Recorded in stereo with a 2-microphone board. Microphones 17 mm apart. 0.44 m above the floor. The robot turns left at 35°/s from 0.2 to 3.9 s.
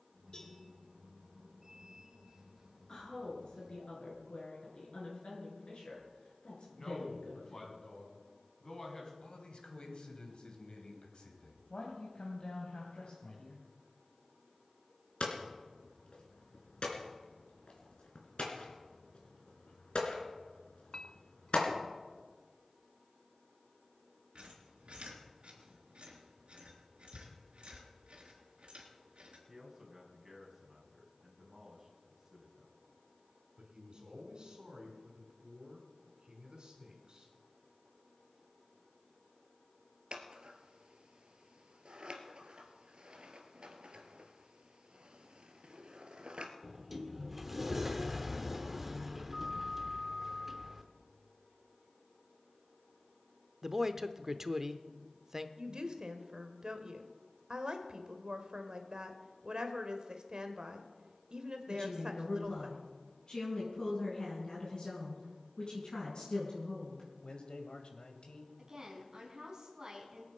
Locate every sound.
0.3 s a cowbell: 45° left (ahead or behind), 6 m; by 0.6 s 50° left (ahead or behind), 6 m
2.9 s a woman speaking: 150° left, 6.5 m; by 7.6 s 115° left, 6.5 m
6.8 s a man speaking: 35° left (ahead or behind), 4.5 m
9.2 s a man speaking: 60° left (ahead or behind), 3 m
11.7 s a man speaking: 70° left (ahead or behind), 2.5 m
15.2 s hammering: 75° left (ahead or behind), 3 m
20.9 s a clink: 55° left (ahead or behind), 0.6 m
24.4 s a squeak: 75° right (ahead or behind), 3.5 m
29.5 s a man speaking: 15° right (ahead or behind), 3.5 m
33.6 s a man speaking: 50° right (ahead or behind), 3 m
40.1 s scissors: 60° right (ahead or behind), 2.0 m
46.6 s a sliding door: 15° right (ahead or behind), 1.2 m
53.6 s a man speaking: 25° right (ahead or behind), 0.8 m
55.6 s a woman speaking: 50° right (ahead or behind), 1.8 m
61.7 s a woman speaking: 50° left (ahead or behind), 4.5 m
67.2 s a man speaking: 55° left (ahead or behind), 2.0 m
68.6 s a woman speaking: 30° right (ahead or behind), 4 m